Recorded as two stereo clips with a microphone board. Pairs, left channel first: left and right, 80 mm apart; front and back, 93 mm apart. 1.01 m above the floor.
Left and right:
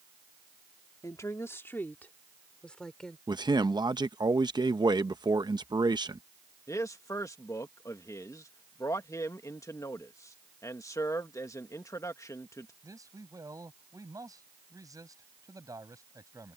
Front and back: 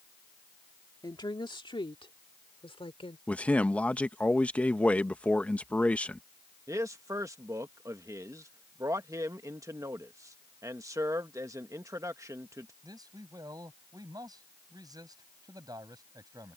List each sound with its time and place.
1.0 s a woman speaking: 45° left; by 3.2 s 5° left
3.3 s a man speaking: 75° right
6.7 s a man speaking: 130° left
12.8 s a man speaking: 135° right